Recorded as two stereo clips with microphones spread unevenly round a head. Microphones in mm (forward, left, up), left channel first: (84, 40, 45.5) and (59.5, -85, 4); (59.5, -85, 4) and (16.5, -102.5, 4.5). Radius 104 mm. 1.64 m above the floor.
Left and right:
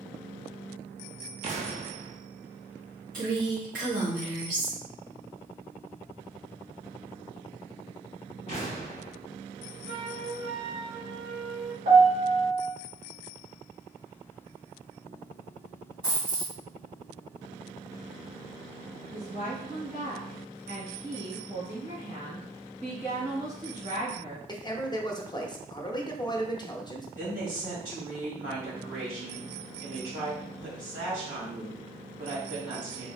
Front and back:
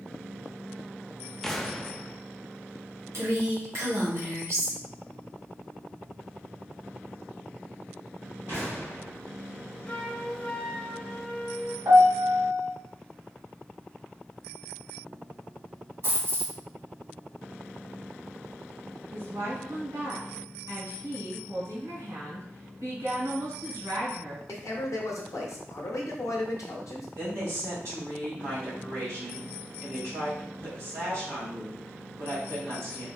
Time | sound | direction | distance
1.4 | an explosion | 60° right | 0.6 m
3.1 | a woman speaking | 160° right | 1.1 m
8.5 | an explosion | 140° left | 1.8 m
9.9 | a flute | 40° right | 0.7 m
11.8 | a piano | 175° right | 1.6 m
16.0 | a dropped coin | 175° right | 2.0 m
19.1 | a woman speaking | 170° right | 1.6 m
24.5 | a man speaking | 20° left | 0.7 m
27.2 | a woman speaking | 175° right | 1.8 m